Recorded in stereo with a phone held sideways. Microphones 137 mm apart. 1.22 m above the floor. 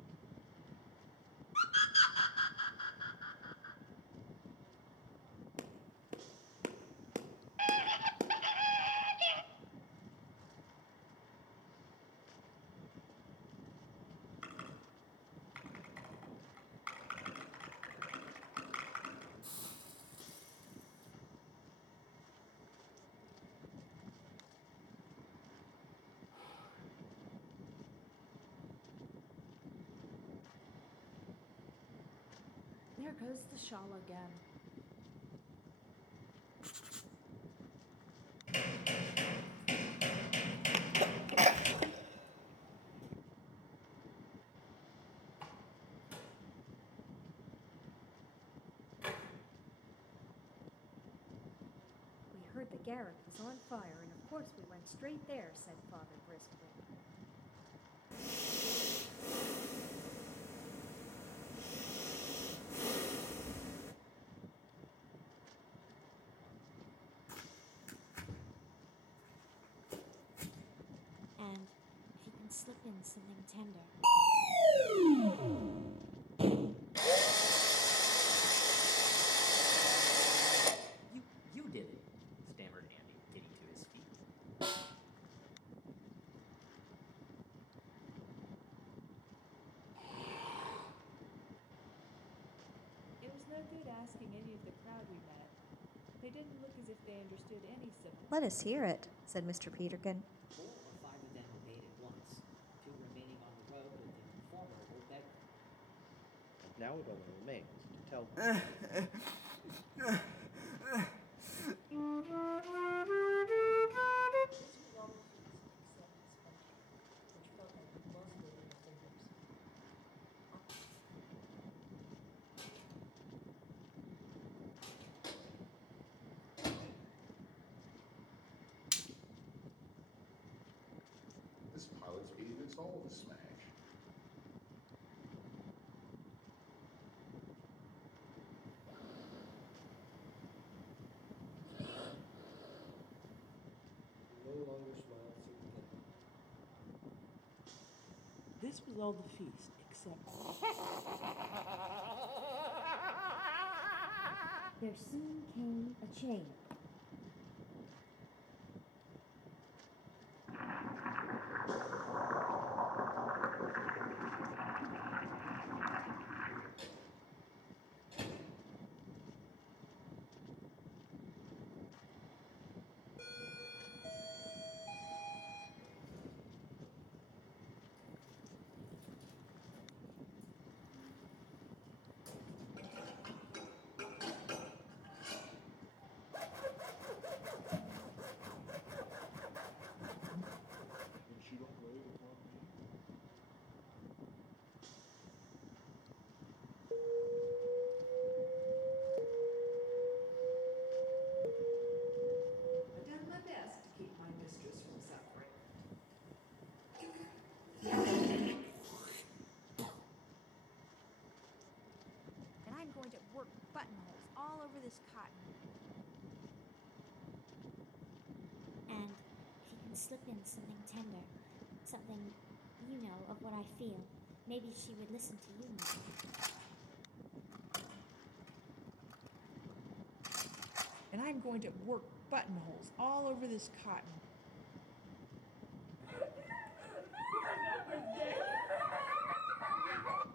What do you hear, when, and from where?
1.6 s a scream: 50° left (ahead or behind), 2 m; by 3.8 s 30° left (ahead or behind), 3 m
5.6 s a clap: 65° right (ahead or behind), 1.0 m
7.6 s a scream: 60° right (ahead or behind), 0.9 m
14.4 s typing on a keyboard: 10° right (ahead or behind), 7.5 m
19.4 s a hiss: 35° right (ahead or behind), 2.5 m
26.3 s whispering: 30° left (ahead or behind), 4.5 m
33.0 s a woman speaking: 10° right (ahead or behind), 1.3 m
36.6 s writing: 5° right (ahead or behind), 0.7 m
38.5 s hammering: 65° left (ahead or behind), 3 m
40.7 s a sneeze: 55° right (ahead or behind), 0.9 m
45.4 s a door slam: 10° right (ahead or behind), 4 m
52.3 s a woman speaking: 10° left (ahead or behind), 1.5 m
58.1 s breathing: 20° left (ahead or behind), 1.4 m
67.3 s tearing paper: 20° left (ahead or behind), 4 m
71.4 s a woman speaking: 40° right (ahead or behind), 0.9 m
74.0 s crushing: 40° right (ahead or behind), 0.6 m
77.0 s a drill: 25° left (ahead or behind), 2 m
81.1 s a man speaking: 20° left (ahead or behind), 1.8 m
84.6 s a snare drum: 35° right (ahead or behind), 1.1 m
90.0 s snoring: 40° right (ahead or behind), 9.5 m
93.2 s a woman speaking: 45° right (ahead or behind), 1.5 m
98.3 s a woman speaking: 20° right (ahead or behind), 0.5 m
100.6 s a man speaking: 55° right (ahead or behind), 3 m
106.6 s a man speaking: 65° left (ahead or behind), 1.1 m
108.4 s crying: 20° right (ahead or behind), 0.7 m
111.9 s a flute: centre (ahead or behind), 0.5 m
114.6 s a woman speaking: 35° left (ahead or behind), 5.5 m
120.7 s a rattle: 35° left (ahead or behind), 2 m
125.2 s a microwave: 30° left (ahead or behind), 3 m
128.9 s frying: 5° right (ahead or behind), 0.9 m
131.7 s a man speaking: 25° right (ahead or behind), 5.5 m
138.7 s breathing: 25° right (ahead or behind), 1.2 m
144.3 s a man speaking: 45° right (ahead or behind), 3.5 m
148.6 s a woman speaking: 55° left (ahead or behind), 1.0 m
150.3 s laughter: 20° right (ahead or behind), 1.3 m
154.8 s a woman speaking: 55° left (ahead or behind), 1.1 m
156.7 s a drawer: 10° left (ahead or behind), 0.7 m
160.5 s boiling: 10° right (ahead or behind), 2.5 m
166.8 s a microwave: 40° right (ahead or behind), 6.5 m
173.2 s a doorbell: 20° left (ahead or behind), 4.5 m
175.8 s a cupboard door: 30° right (ahead or behind), 5 m
182.8 s dishes clattering: 30° right (ahead or behind), 9 m
186.3 s scissors: 20° right (ahead or behind), 2.5 m
191.3 s a man speaking: 55° left (ahead or behind), 1.5 m
196.9 s an alarm: 90° right, 0.8 m
202.9 s a woman speaking: 85° right, 4 m
205.6 s a toilet flushing: 80° right, 4.5 m
208.6 s throat clearing: 40° right (ahead or behind), 1.5 m
212.7 s a woman speaking: centre (ahead or behind), 0.6 m
218.9 s a woman speaking: 50° right (ahead or behind), 1.1 m
225.8 s a rattle: 20° right (ahead or behind), 3.5 m
231.1 s a woman speaking: 65° right (ahead or behind), 0.7 m
236.0 s a giggle: 15° right (ahead or behind), 0.8 m